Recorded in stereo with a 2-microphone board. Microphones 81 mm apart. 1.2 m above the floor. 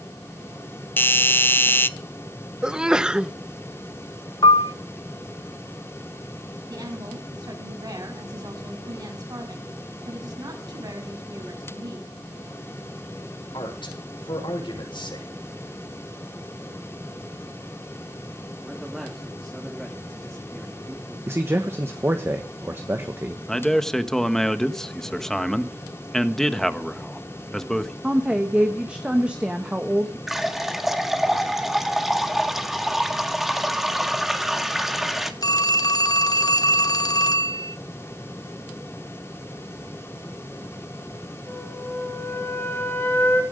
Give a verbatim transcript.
The angle, certainly rare, as is also Queen Anne's father, but it is not too rare to hear what to believe. Art, for argument's sake. When the left of the southern regiments disappeared. You see, Jefferson's forte, or specialty. I dare say Ptolemy did see Sir Simon, and did have a row, as both Pompey gave each to understand how old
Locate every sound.
1.0 s a doorbell: 25° left (ahead or behind), 0.7 m
2.6 s a sneeze: 10° right (ahead or behind), 0.6 m
4.4 s a piano: 65° left (ahead or behind), 1.1 m
6.7 s a woman speaking: 55° right (ahead or behind), 7 m
13.5 s a man speaking: 75° left (ahead or behind), 5.5 m
18.6 s a man speaking: 5° right (ahead or behind), 3 m
21.3 s a man speaking: 30° right (ahead or behind), 1.2 m
23.5 s a man speaking: 5° left (ahead or behind), 1.3 m
28.0 s a woman speaking: 15° right (ahead or behind), 1.3 m
30.3 s a running tap: 5° right (ahead or behind), 1.7 m
35.4 s a phone ringing: 50° left (ahead or behind), 0.9 m
41.5 s a flute: 25° left (ahead or behind), 3 m